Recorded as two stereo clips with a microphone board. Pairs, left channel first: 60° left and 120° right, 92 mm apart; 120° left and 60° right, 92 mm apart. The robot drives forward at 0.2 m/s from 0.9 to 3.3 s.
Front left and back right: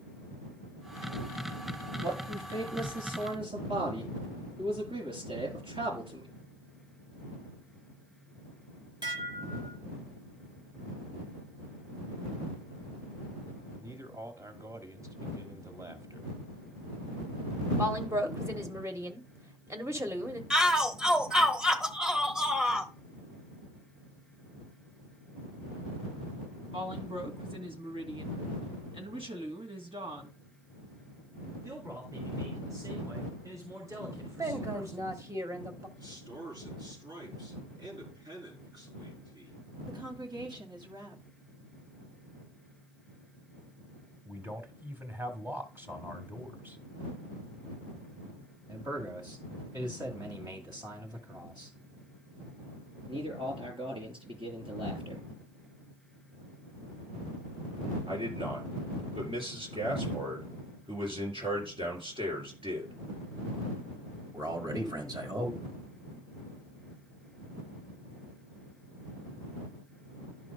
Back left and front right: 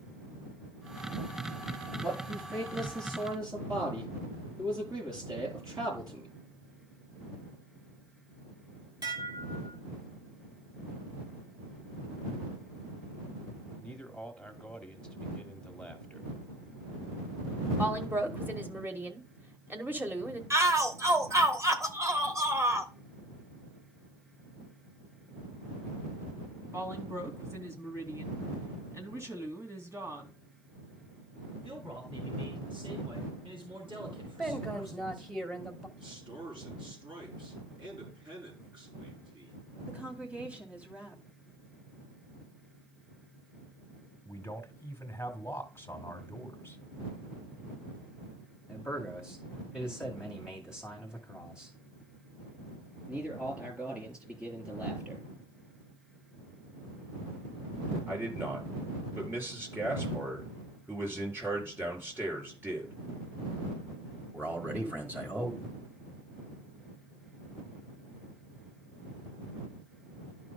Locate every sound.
2.0 s a man speaking: 105° right, 7 m; by 6.3 s 110° right, 7 m
9.0 s dishes clattering: 95° right, 1.4 m
13.8 s a man speaking: 165° right, 1.4 m
17.8 s a woman speaking: 110° right, 1.2 m
20.5 s a shout: 40° right, 1.1 m
26.7 s a woman speaking: 120° right, 2.5 m
31.6 s a man speaking: 70° right, 3 m
34.4 s a woman speaking: 155° right, 1.3 m
36.0 s a man speaking: 85° right, 5 m
39.9 s a woman speaking: 135° right, 2.5 m
44.2 s a man speaking: straight behind, 1.7 m
48.7 s a man speaking: 140° right, 2.0 m
53.1 s a man speaking: 135° right, 5.5 m
58.1 s a man speaking: 125° right, 4.5 m
64.3 s a man speaking: 125° right, 1.8 m